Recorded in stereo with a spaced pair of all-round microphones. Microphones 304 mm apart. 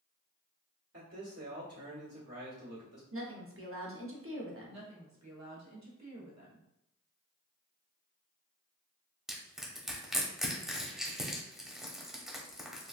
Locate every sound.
0.9 s a man speaking: 55° right (ahead or behind), 1.4 m
3.1 s a woman speaking: 45° right (ahead or behind), 0.8 m
4.7 s a woman speaking: 60° right (ahead or behind), 0.9 m
9.3 s crushing: centre (ahead or behind), 0.7 m